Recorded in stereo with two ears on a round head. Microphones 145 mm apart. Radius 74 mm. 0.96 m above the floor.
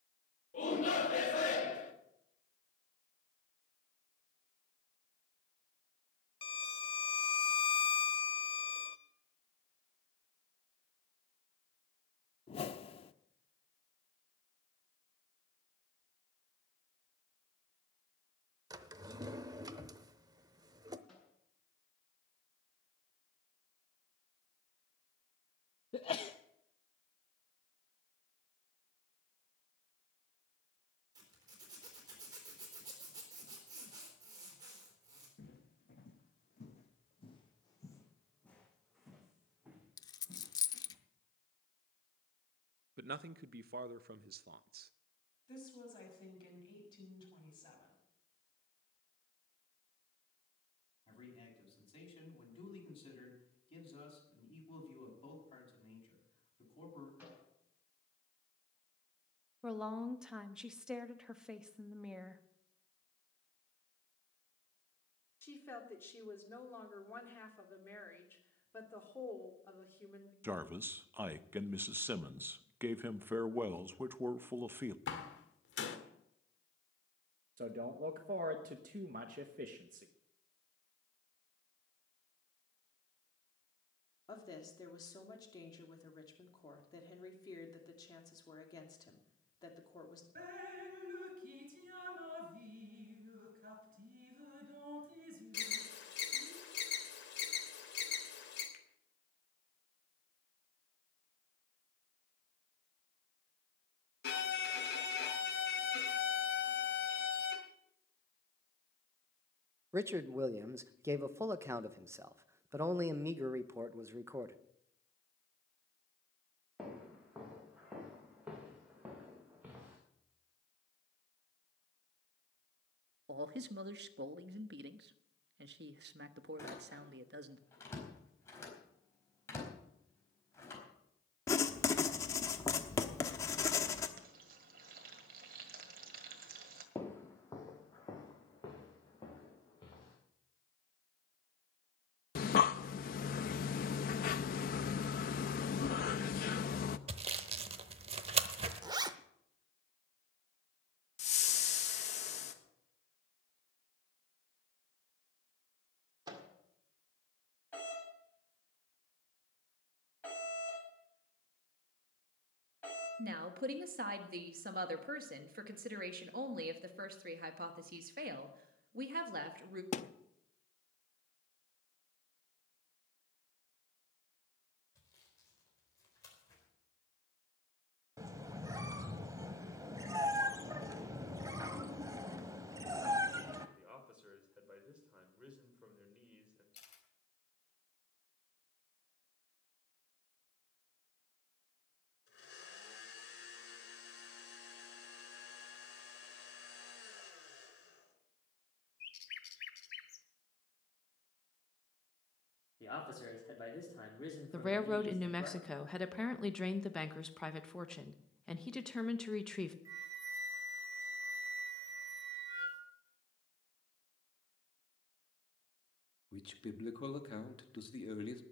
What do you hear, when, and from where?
0.5 s a shout: 50° left (ahead or behind), 2 m
6.4 s a violin: 30° left (ahead or behind), 0.8 m
12.5 s a whoosh: 35° left (ahead or behind), 0.7 m
18.7 s a drawer: 25° right (ahead or behind), 0.7 m
21.1 s a microwave: 5° left (ahead or behind), 9.5 m
25.9 s a sneeze: 35° left (ahead or behind), 0.6 m
31.1 s a zipper: 20° right (ahead or behind), 4 m
35.4 s footsteps: 65° left (ahead or behind), 2.5 m; by 41.0 s 20° right (ahead or behind), 4 m
40.0 s a dropped coin: 25° left (ahead or behind), 0.6 m
43.0 s a man speaking: 65° right (ahead or behind), 0.5 m
45.5 s a woman speaking: 30° left (ahead or behind), 6 m
51.1 s a man speaking: 35° left (ahead or behind), 7 m
57.2 s a microwave: 10° right (ahead or behind), 9.5 m
59.6 s a woman speaking: 5° right (ahead or behind), 1.0 m
65.4 s a woman speaking: 15° left (ahead or behind), 3 m
70.4 s a man speaking: 15° right (ahead or behind), 0.7 m
75.1 s a door slam: 85° left, 1.8 m
77.6 s a man speaking: 55° right (ahead or behind), 1.1 m
84.3 s a woman speaking: 25° left (ahead or behind), 2.5 m
90.3 s dripping: 50° right (ahead or behind), 2.5 m
95.5 s an alarm: 80° left, 3.5 m
98.7 s a finger snap: 50° left (ahead or behind), 2 m
104.2 s a violin: 75° left (ahead or behind), 3.5 m
109.9 s a man speaking: 15° right (ahead or behind), 0.7 m
116.8 s footsteps: 5° right (ahead or behind), 5.5 m; by 120.0 s 15° right (ahead or behind), 4 m
123.3 s a man speaking: 65° right (ahead or behind), 1.0 m
126.6 s a door slam: 15° left (ahead or behind), 4 m
131.5 s writing: 20° left (ahead or behind), 1.0 m
134.2 s frying: 55° right (ahead or behind), 1.6 m
136.9 s footsteps: 10° left (ahead or behind), 1.3 m; by 140.2 s 25° left (ahead or behind), 5.5 m
142.3 s breathing: 55° left (ahead or behind), 0.6 m
147.1 s sawing: 35° right (ahead or behind), 0.9 m
148.8 s a zipper: 25° right (ahead or behind), 0.6 m
151.2 s a whoosh: 45° left (ahead or behind), 1.5 m
156.3 s a microwave: 25° right (ahead or behind), 1.9 m
157.7 s a doorbell: 10° left (ahead or behind), 9.5 m
163.2 s a woman speaking: 55° right (ahead or behind), 1.5 m
169.9 s a thud: 45° left (ahead or behind), 0.6 m
174.9 s sawing: 20° left (ahead or behind), 4 m
178.2 s a squeak: 20° right (ahead or behind), 0.9 m
183.8 s a man speaking: 10° right (ahead or behind), 3.5 m
186.7 s a camera shutter: 45° left (ahead or behind), 3.5 m
192.3 s a blender: 80° left, 4.5 m
199.0 s a bird: 65° left (ahead or behind), 1.3 m
202.8 s a man speaking: 25° left (ahead or behind), 3 m
204.5 s a woman speaking: 5° left (ahead or behind), 0.9 m
209.8 s a flute: 20° right (ahead or behind), 4 m
216.3 s a man speaking: 30° left (ahead or behind), 1.4 m